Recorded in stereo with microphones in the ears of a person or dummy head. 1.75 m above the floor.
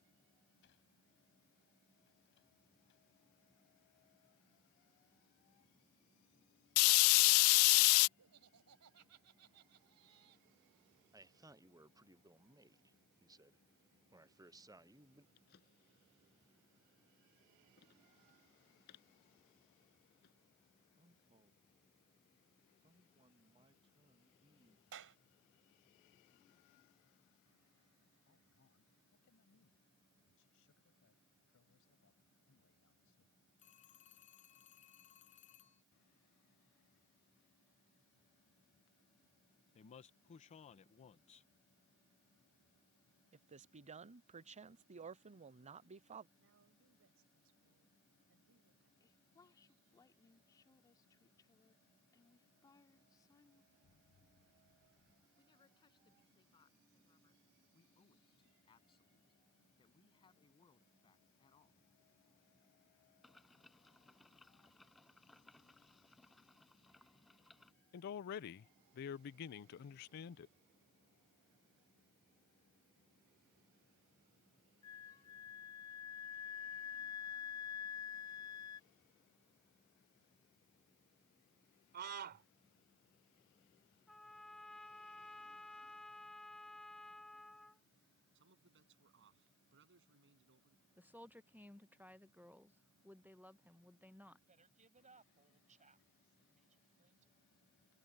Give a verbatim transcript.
I thought you were a pretty little maid, he said, when I first saw you, but... They must push on at once. If this be done, perchance the orphan will not be fathered. Now do rest, Miss Ward, and we will... A flash of lightning showed us to each other, and we fired simultaneously. We never touched the measly box, Robert. We owe it to Absolute that we have a world, in fact, at all. And already they are beginning to understand it. Ah! Some of the bets were off, but others remained open. The soldier came to try the girls. Would they love him? Would they not? Better give it up, old chap.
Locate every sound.
0.6 s a sliding door: 60° left (ahead or behind)
6.8 s frying: 80° left
8.2 s laughter: 85° right
11.1 s a man speaking: 15° right (ahead or behind)
15.4 s a drawer: 55° left (ahead or behind)
20.9 s a man speaking: 25° right (ahead or behind)
24.9 s a clap: 60° right (ahead or behind)
28.3 s a man speaking: 70° left (ahead or behind)
33.6 s a phone ringing: 35° left (ahead or behind)
39.8 s a man speaking: 35° left (ahead or behind)
43.3 s a man speaking: 30° right (ahead or behind)
46.4 s a woman speaking: 60° right (ahead or behind)
49.0 s a woman speaking: 20° left (ahead or behind)
53.8 s an explosion: 60° left (ahead or behind)
55.4 s a woman speaking: 25° left (ahead or behind)
57.7 s a man speaking: 25° left (ahead or behind)
63.2 s boiling: 5° left (ahead or behind)
67.9 s a man speaking: 45° left (ahead or behind)
74.8 s a flute: 20° left (ahead or behind)
81.9 s a scream: 50° right (ahead or behind)
84.1 s a trumpet: centre (ahead or behind)
88.3 s a man speaking: 55° right (ahead or behind)
91.0 s a woman speaking: 5° right (ahead or behind)
94.5 s a woman speaking: 35° right (ahead or behind)